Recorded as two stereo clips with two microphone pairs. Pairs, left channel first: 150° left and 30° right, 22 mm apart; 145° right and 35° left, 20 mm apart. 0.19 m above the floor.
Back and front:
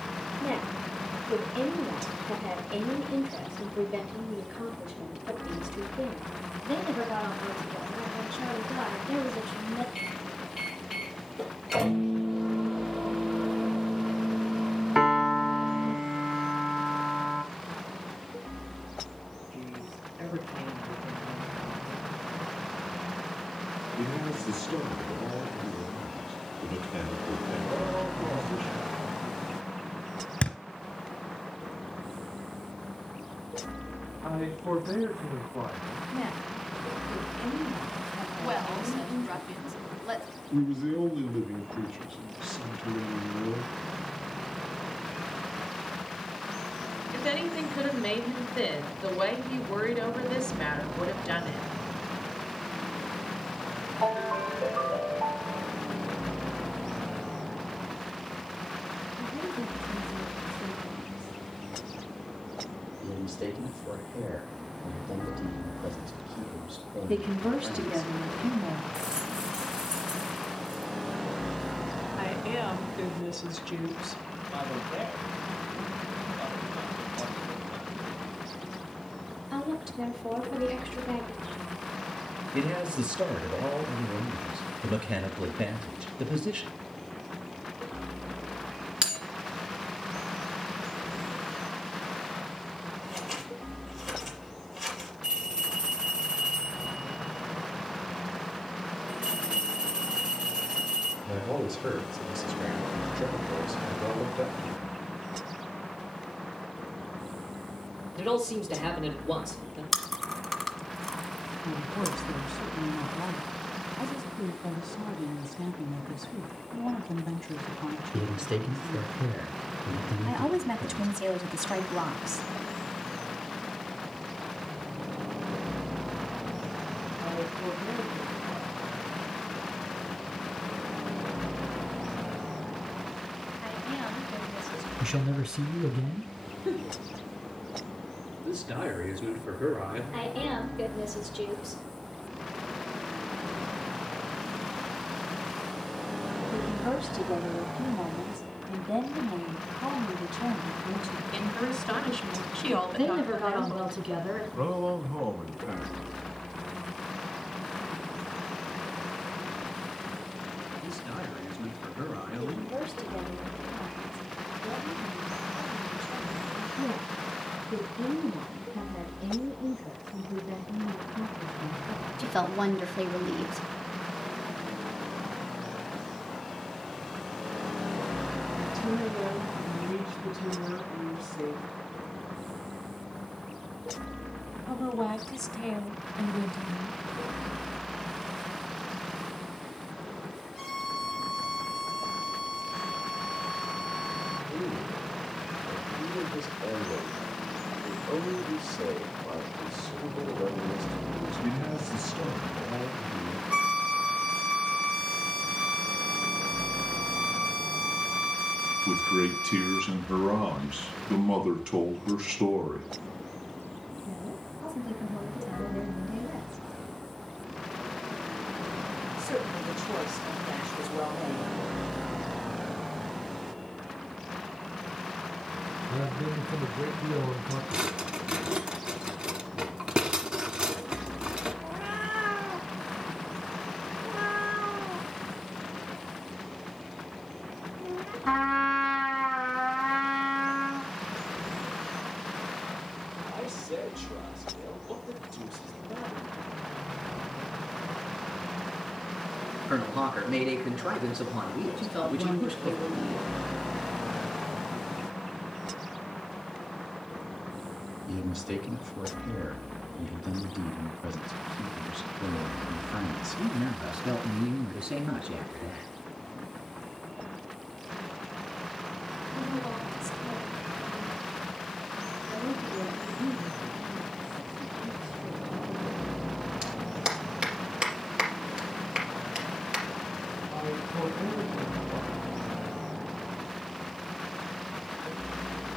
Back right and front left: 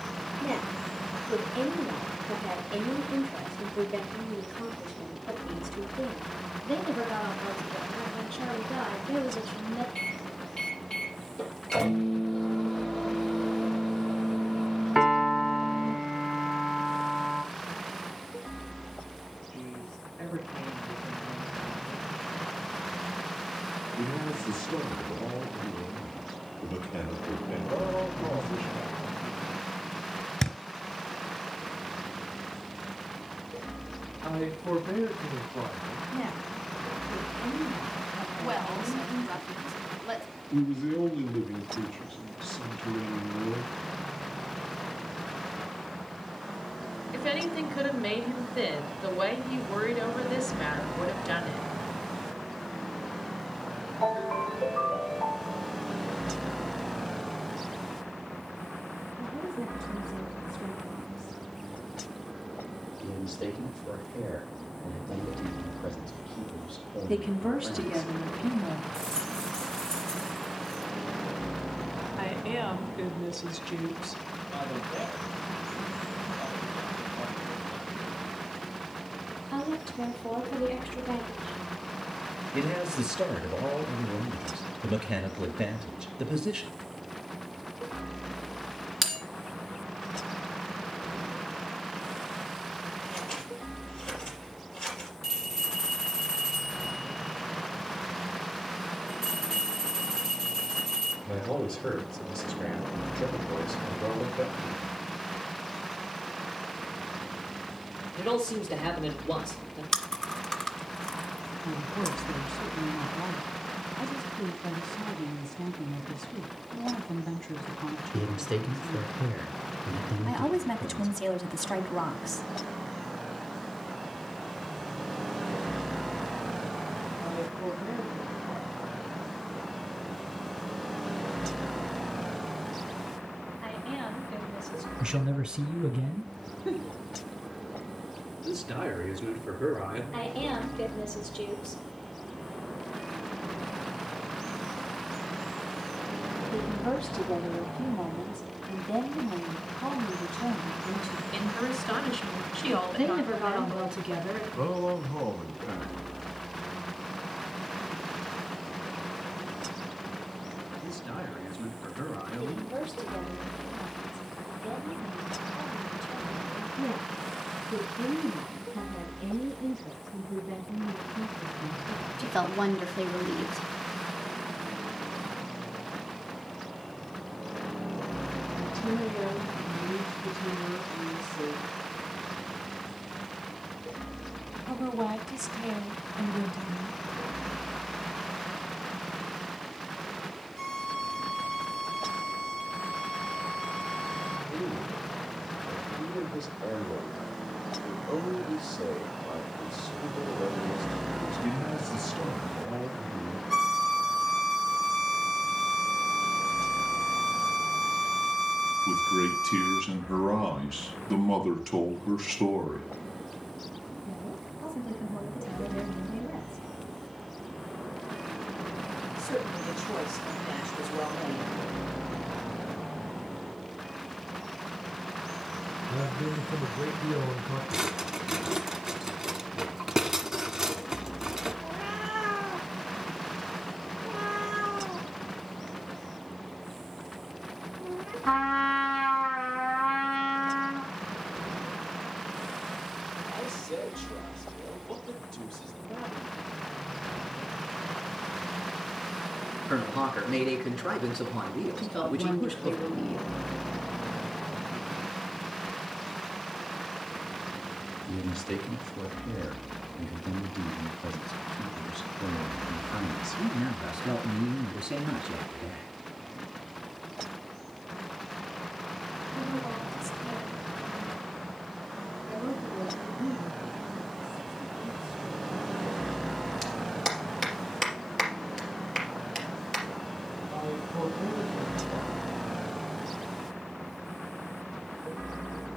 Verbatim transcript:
Now, could anyone have had any interest in preventing the accomplishment of these two things? They never got on board together, and when Charlie died, there was a tremendous... It has the start of all the mechanical thing. I forbear to inquire. Now, well, said Ruffins, let... We were the only living creatures in the subterranean world. If anything could have made him thin, the way he worried over this matter would have done it. Mistaken for a hair, an identity in the presence of keepers. They conversed together a few moments. I am good Missus Jukes. How much therefore for the extra baggage? It has the start of all the needs, the mechanical advantage, the position. I've always heard, said Missus Grant, that German boys are well looked up to. It all seems to happen at once. Well, of course, they're certainly not right. As is proved by the sorting and stamping of this week, one of them ventures upon the being mistaken for a pair. I always met the twin sailors with the striped locks. We shall never see you again? This diary is meant for her eye. I am good Missus Jukes. They conversed together a few moments, and then the maid calmly returned into... In her astonishment, she all but They never got on well together. Run along home, in fact. This diary is meant for her eye. They conversed together. Yeah, could anyone have had any interest in preventing the accomplishment? She felt wonderfully relieved. Tina Young reached the tumor and said, Hover wagged his tail and went on. Only saved by considerable readiness to use. It has the start of all the With great tears in her eyes, the mother told her story. Certainly the choice of Nash was well made. I've been from a great deal on top. I said, Trasville, what the deuce is the matter? Colonel Hawker made a contrivance upon wheels, which he pushed over the wheel. He had mistaken it for a hair and had done the deed in the presence of keepers, oil, and finance. We never felt mean to say much after that.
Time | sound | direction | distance
0.4 | a woman speaking | 45° right | 3.5 m
6.6 | a woman speaking | 90° right | 4.5 m
9.9 | a microwave | 105° right | 6.5 m
14.9 | a piano | straight ahead | 1.0 m
19.5 | a man speaking | 100° right | 8.5 m
24.0 | a man speaking | 80° right | 5 m
27.7 | a man speaking | 80° right | 8 m
30.4 | a thud | 170° left | 1.4 m
34.2 | a man speaking | 75° right | 7.5 m
36.1 | a woman speaking | 170° left | 1.6 m
38.4 | a woman speaking | 10° right | 1.1 m
40.5 | a man speaking | 90° right | 3.5 m
47.1 | a woman speaking | 175° left | 1.3 m
54.0 | a ringtone | 85° right | 4.5 m
59.2 | a woman speaking | 85° right | 2.5 m
63.0 | a man speaking | 90° right | 7 m
67.1 | a woman speaking | 45° right | 3 m
68.9 | a rattle | 80° right | 9 m
72.2 | a woman speaking | 10° left | 1.0 m
74.5 | a man speaking | 80° right | 5 m
79.5 | a woman speaking | 95° right | 4.5 m
82.5 | a man speaking | 15° right | 2.5 m
89.0 | a bell | 60° right | 3 m
93.0 | scissors | 105° right | 4 m
95.2 | a bell | 60° right | 4 m
101.2 | a man speaking | 100° right | 4.5 m
108.2 | a man speaking | 95° right | 4.5 m
109.9 | chewing | 125° right | 1.4 m
111.7 | a woman speaking | 135° right | 1.1 m
118.1 | a man speaking | 25° right | 2 m
120.2 | a woman speaking | 65° right | 1.1 m
127.2 | a man speaking | 85° right | 6.5 m
133.6 | a woman speaking | 130° right | 1.5 m
135.0 | a man speaking | 5° left | 1.6 m
136.7 | a giggle | 60° right | 3.5 m
138.4 | a man speaking | 45° right | 3.5 m
140.1 | a woman speaking | 95° right | 4.5 m
146.5 | a woman speaking | 95° right | 9 m
151.3 | a woman speaking | 175° left | 1.6 m
152.9 | a woman speaking | 5° left | 2 m
154.5 | a man speaking | 90° right | 1.5 m
160.8 | a man speaking | 90° right | 1.8 m
162.4 | a woman speaking | 60° right | 4.5 m
166.8 | a woman speaking | 100° right | 7 m
172.2 | a woman speaking | 135° right | 1.1 m
178.6 | a woman speaking | 100° right | 6.5 m
184.7 | a woman speaking | 90° left | 1.0 m
190.6 | a violin | 90° right | 4.5 m
194.5 | a man speaking | 90° right | 8 m
201.4 | a man speaking | 85° right | 2 m
203.5 | a violin | 50° right | 3 m
208.9 | a man speaking | 60° right | 3 m
214.1 | a woman speaking | 110° right | 4 m
219.2 | a man speaking | 85° right | 6.5 m
225.9 | a man speaking | 15° right | 1.6 m
227.7 | a drawer | 15° right | 0.9 m
231.6 | a cat meowing | 15° right | 0.7 m
238.3 | a trumpet | 120° right | 2.5 m
243.3 | a man speaking | 95° right | 4.5 m
249.7 | a man speaking | 70° right | 3 m
251.8 | a woman speaking | 115° right | 4 m
258.1 | a man speaking | 85° right | 2 m
263.4 | a man speaking | straight ahead | 2.5 m
269.3 | a woman speaking | straight behind | 1.7 m
272.3 | a woman speaking | 15° right | 2 m
276.6 | a clap | 70° right | 3 m
280.5 | a man speaking | 110° right | 3.5 m